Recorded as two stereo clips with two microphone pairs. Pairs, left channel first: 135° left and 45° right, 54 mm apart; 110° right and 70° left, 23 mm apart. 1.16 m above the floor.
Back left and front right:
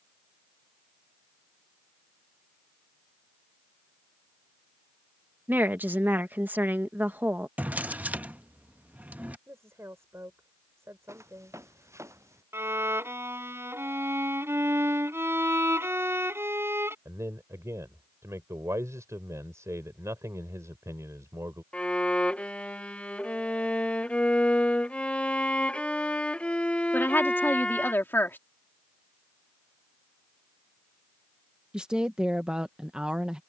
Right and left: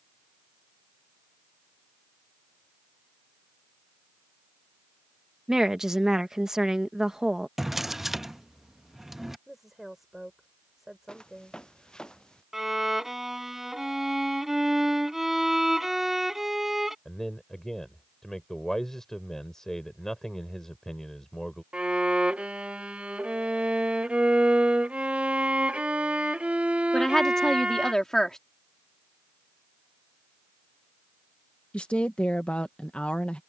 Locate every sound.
5.5 s a woman speaking: straight ahead
7.6 s a drawer: straight ahead
9.5 s a woman speaking: 15° right
11.1 s footsteps: 60° right
12.5 s a violin: 10° right
17.1 s a man speaking: 45° right
21.7 s a violin: 70° left
26.9 s a woman speaking: straight behind
31.7 s a woman speaking: 115° right